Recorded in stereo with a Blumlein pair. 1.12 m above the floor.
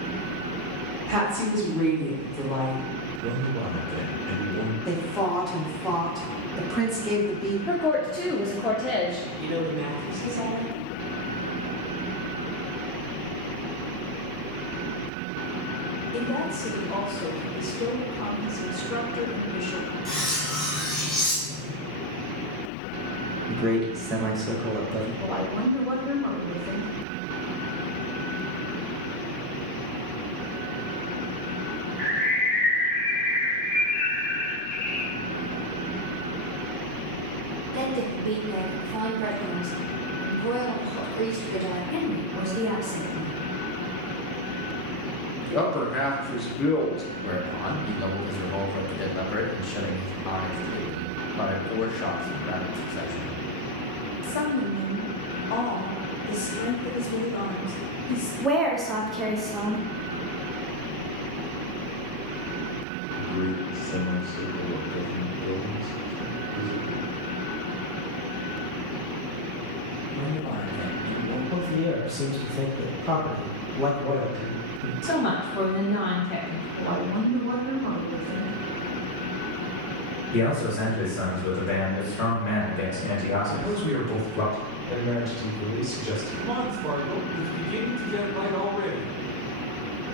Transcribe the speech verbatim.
Patsy was radiant with delight. They fought and fought. The prince gave the beat. Her court, too, was a cortege. You know the Matthews is on it? In that city also, he bestowed upon his instructor and bishop the great semicircle of the... Well, I wonder what her mother would think. Then they could beat there five breadcrumbs, and broil on hot grease for the Henry was the absent one. The upper half of his build. Whereupon he leveled his revolver at the dead leopard and shutting his eyes tightly, fired four shots in rapid succession. Summoning them all, the strength of his weight arms, he swears soft carry Sloan. Great semicircle of government buildings. Both of the Arabs seem to think that property, like royalty. So much for the non-technical. I wonder what her mother would think. He also sent his sons with a band of strong men against Antiochus. Suppose we are both right, and Majesty really suggested. Come on, Sparkle, it's beginning to get right already.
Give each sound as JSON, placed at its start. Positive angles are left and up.
{"t": 1.1, "sound": "a woman speaking", "azimuth_deg": -40, "distance_m": 1.3}
{"t": 3.2, "sound": "a man speaking", "azimuth_deg": -45, "distance_m": 0.8}
{"t": 4.8, "sound": "a woman speaking", "azimuth_deg": 0, "distance_m": 0.9}
{"t": 7.7, "sound": "a woman speaking", "azimuth_deg": 10, "distance_m": 0.5}
{"t": 9.4, "sound": "a woman speaking", "azimuth_deg": -30, "distance_m": 1.4}
{"t": 16.1, "sound": "a woman speaking", "azimuth_deg": 35, "distance_m": 0.9}
{"t": 20.1, "sound": "cutlery clinking", "azimuth_deg": 15, "distance_m": 1.0}
{"t": 23.5, "sound": "a man speaking", "azimuth_deg": -20, "distance_m": 0.8}
{"t": 25.2, "sound": "a woman speaking", "azimuth_deg": 10, "distance_m": 1.5}
{"t": 32.0, "sound": "a bird", "azimuth_deg": 15, "distance_m": 1.8}
{"t": 37.7, "sound": "a woman speaking", "azimuth_deg": -45, "distance_m": 0.9}
{"t": 41.9, "sound": "a woman speaking", "azimuth_deg": 35, "distance_m": 0.8}
{"t": 45.4, "sound": "a man speaking", "azimuth_deg": 15, "distance_m": 0.8}
{"t": 47.2, "sound": "a man speaking", "azimuth_deg": 30, "distance_m": 0.7}
{"t": 54.2, "sound": "a woman speaking", "azimuth_deg": 50, "distance_m": 0.5}
{"t": 58.4, "sound": "a woman speaking", "azimuth_deg": -10, "distance_m": 0.5}
{"t": 63.2, "sound": "a man speaking", "azimuth_deg": 20, "distance_m": 1.3}
{"t": 70.1, "sound": "a man speaking", "azimuth_deg": 35, "distance_m": 0.8}
{"t": 71.5, "sound": "a man speaking", "azimuth_deg": -25, "distance_m": 1.7}
{"t": 75.0, "sound": "a woman speaking", "azimuth_deg": 35, "distance_m": 1.2}
{"t": 76.8, "sound": "a woman speaking", "azimuth_deg": -55, "distance_m": 0.7}
{"t": 80.3, "sound": "a man speaking", "azimuth_deg": 30, "distance_m": 1.0}
{"t": 83.4, "sound": "a man speaking", "azimuth_deg": 5, "distance_m": 1.5}
{"t": 86.4, "sound": "a man speaking", "azimuth_deg": -25, "distance_m": 1.3}